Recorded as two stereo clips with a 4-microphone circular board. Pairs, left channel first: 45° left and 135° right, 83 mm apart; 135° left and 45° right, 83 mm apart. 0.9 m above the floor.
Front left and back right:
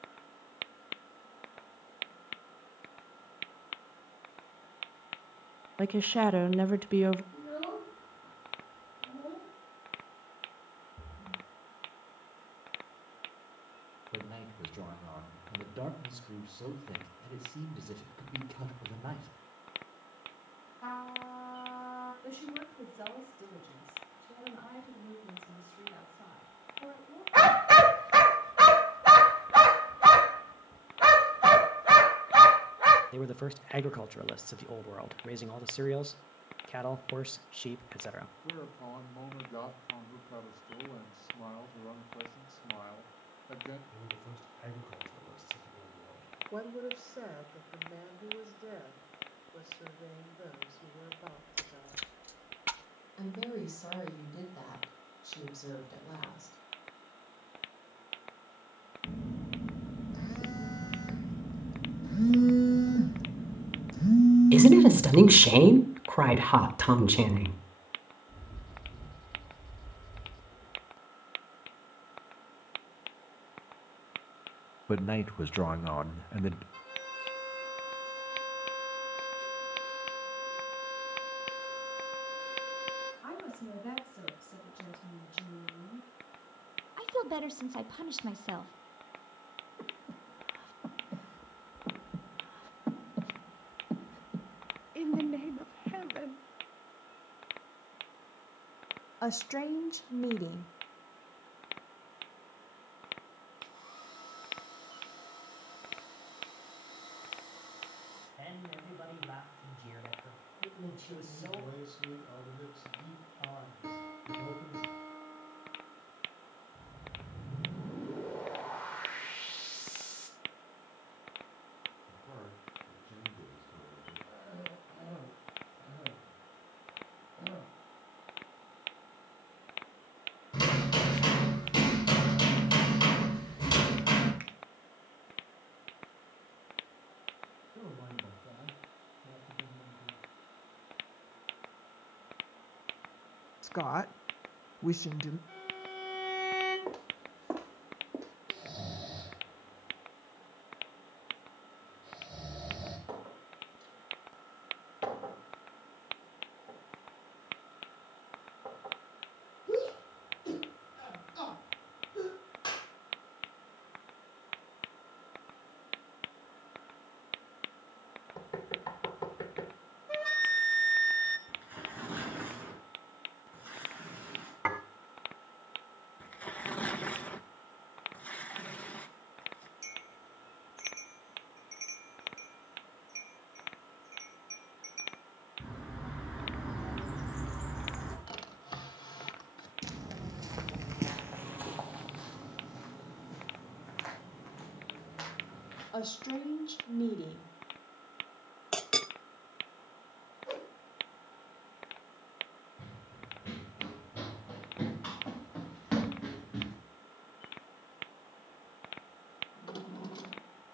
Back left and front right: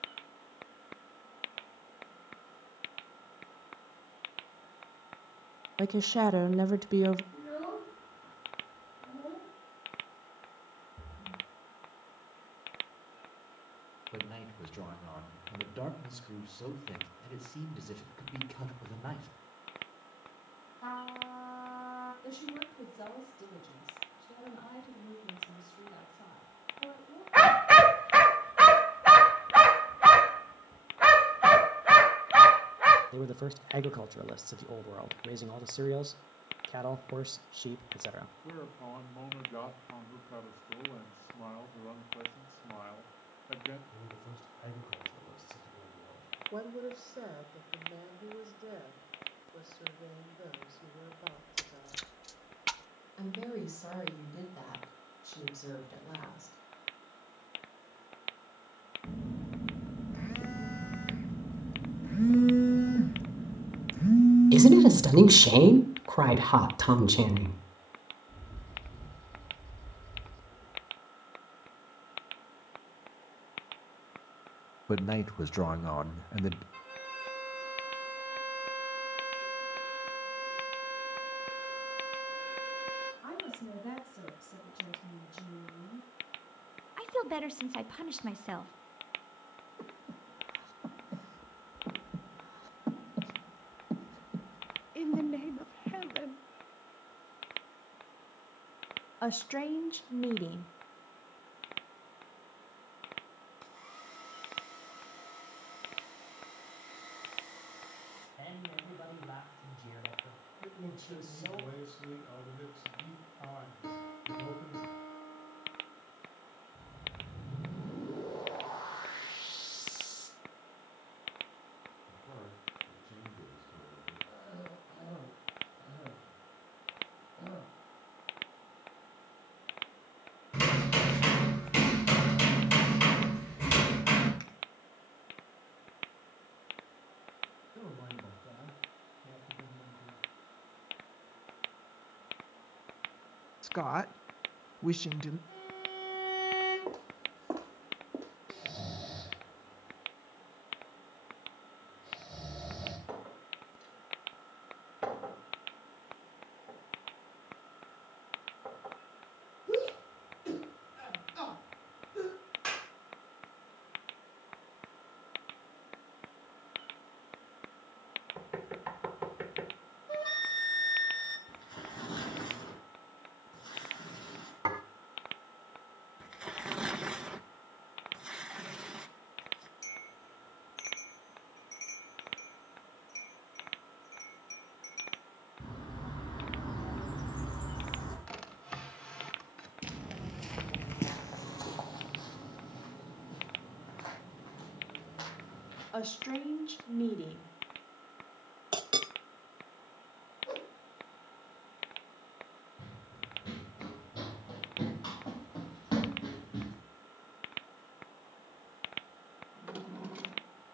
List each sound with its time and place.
5.8 s a woman speaking: 70° right, 0.6 m
7.3 s a child speaking: 80° left, 7 m
11.0 s a splash: 60° left, 8 m
14.1 s a man speaking: 140° right, 3 m
20.8 s a trumpet: 105° left, 9.5 m
22.2 s a woman speaking: 160° left, 5.5 m
27.3 s a dog barking: 115° right, 1.3 m
33.1 s a man speaking: 30° right, 0.6 m
38.4 s a man speaking: 80° left, 1.7 m
43.9 s a man speaking: 140° left, 4.5 m
46.5 s a woman speaking: 80° right, 1.5 m
51.3 s a splash: 135° right, 0.5 m
53.2 s a woman speaking: 90° left, 4.5 m
59.0 s a phone buzzing: 70° left, 1.5 m
64.5 s a woman speaking: 70° right, 1.4 m
68.3 s a bird: 65° left, 9 m
74.9 s a man speaking: 105° left, 0.6 m
76.7 s a violin: 115° right, 1.9 m
83.2 s a woman speaking: 115° left, 8 m
87.0 s a woman speaking: 120° right, 0.8 m
89.8 s breathing: 75° right, 1.1 m
95.0 s a woman speaking: straight behind, 0.6 m
99.2 s a woman speaking: 80° left, 0.7 m
103.6 s a hair dryer: 65° left, 6 m
108.4 s a man speaking: 165° left, 5.5 m
110.6 s a man speaking: 65° left, 5.5 m
113.8 s a piano: 175° left, 2.5 m
116.8 s a whoosh: 115° left, 2 m
122.1 s a man speaking: 160° left, 3 m
124.3 s a cough: 165° left, 4.5 m
130.5 s hammering: 75° left, 8.5 m
134.4 s a finger snap: 160° left, 1.5 m
137.7 s a man speaking: 145° right, 4 m
143.6 s a woman speaking: 60° left, 0.5 m
145.5 s a violin: 130° left, 5.5 m
146.9 s footsteps: 55° right, 1.3 m; by 148.3 s 95° right, 1.5 m
148.5 s snoring: 145° right, 4 m
153.1 s a clink: 120° right, 2.5 m
159.7 s a shout: 75° left, 7.5 m
162.6 s a clap: 55° left, 2 m
168.4 s knocking: 20° left, 1.2 m
170.1 s a flute: 125° left, 1.3 m
171.5 s tearing paper: 160° left, 4 m
174.7 s dishes clattering: 65° right, 1.4 m
176.2 s tearing paper: 15° left, 0.8 m
179.8 s a bell: 175° left, 1.6 m
185.6 s a bird: 140° left, 3.5 m
188.3 s a drawer: 60° left, 1.2 m
189.8 s footsteps: 105° right, 1.5 m; by 195.8 s 130° left, 6 m
195.9 s a woman speaking: 60° left, 2 m
198.7 s a clink: 40° right, 0.5 m
200.5 s a whoosh: 135° left, 1.9 m
202.8 s running footsteps: 105° left, 5 m; by 206.8 s 130° left, 5 m
209.6 s a drawer: 30° left, 1.4 m